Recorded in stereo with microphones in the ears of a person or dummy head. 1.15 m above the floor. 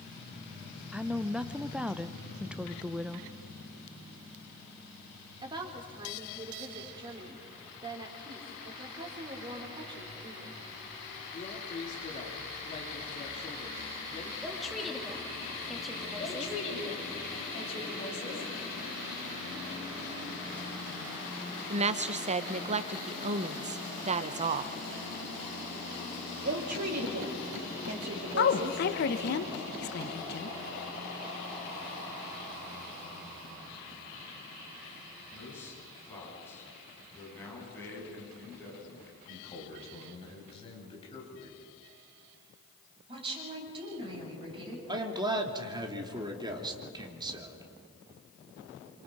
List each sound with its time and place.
0.9 s a woman speaking: 5° right (ahead or behind), 0.7 m
5.4 s a woman speaking: 20° right (ahead or behind), 3 m
11.3 s a man speaking: 35° left (ahead or behind), 2.5 m
14.4 s a woman speaking: centre (ahead or behind), 2 m
16.2 s a woman speaking: 35° left (ahead or behind), 7.5 m
21.7 s a woman speaking: 30° right (ahead or behind), 0.9 m
26.4 s a woman speaking: 45° right (ahead or behind), 2 m
28.4 s a woman speaking: 50° left (ahead or behind), 1.2 m
35.3 s a man speaking: 10° left (ahead or behind), 9.5 m
39.3 s a man speaking: 25° left (ahead or behind), 6.5 m
43.1 s a woman speaking: 35° right (ahead or behind), 8 m
44.9 s a man speaking: 30° right (ahead or behind), 3 m